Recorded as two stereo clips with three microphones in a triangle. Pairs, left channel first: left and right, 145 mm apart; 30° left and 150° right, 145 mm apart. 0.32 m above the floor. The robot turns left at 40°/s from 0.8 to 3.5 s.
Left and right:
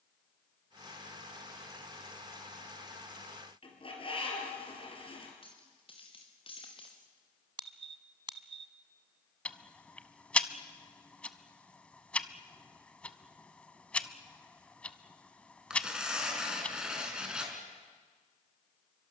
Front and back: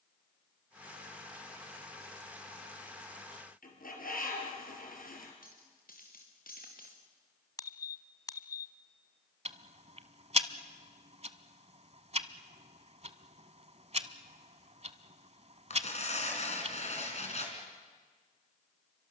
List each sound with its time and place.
3.6 s a bird: 40° left, 4 m
5.4 s a dropped coin: 40° left, 3.5 m
7.6 s a squeak: 35° right, 0.8 m
9.4 s ticking: 170° left, 0.8 m
15.7 s tearing paper: 5° right, 3.5 m